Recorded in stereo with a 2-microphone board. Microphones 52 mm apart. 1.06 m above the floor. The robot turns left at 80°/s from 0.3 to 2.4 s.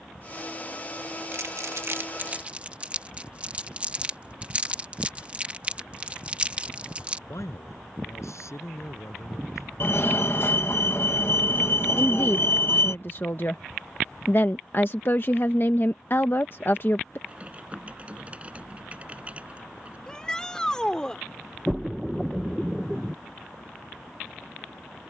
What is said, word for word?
Finally, while sitting there wondering... Indeed, said the soldier. Then, I suppose you have named him Albert after your... No!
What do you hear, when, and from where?
1.3 s crumpling: 60° right (ahead or behind); by 7.2 s 25° right (ahead or behind)
7.3 s a man speaking: 75° left (ahead or behind)
9.8 s a fire alarm: 50° left (ahead or behind)
11.9 s a woman speaking: 45° left (ahead or behind)
17.3 s typing on a keyboard: 25° right (ahead or behind)
20.1 s a shout: 15° left (ahead or behind)
21.7 s a splash: centre (ahead or behind)